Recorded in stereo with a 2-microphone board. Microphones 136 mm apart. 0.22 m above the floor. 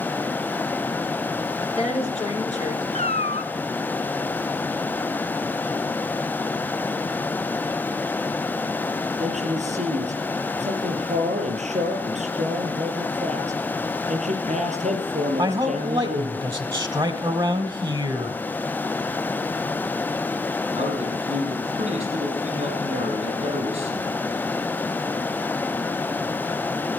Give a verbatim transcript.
That is joining the church. Then she was seized. Something hard and sharp and strong held her fast, and she passed head foremost. I hope lightning doesn't strike around here.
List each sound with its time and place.
1.6 s a woman speaking: 45° left (ahead or behind), 3.5 m; by 2.8 s 65° left (ahead or behind), 4.5 m
2.9 s a cat meowing: 55° left (ahead or behind), 1.2 m
9.2 s a man speaking: 55° right (ahead or behind), 5.5 m
15.4 s a man speaking: 25° right (ahead or behind), 1.2 m
20.8 s a man speaking: 50° right (ahead or behind), 7 m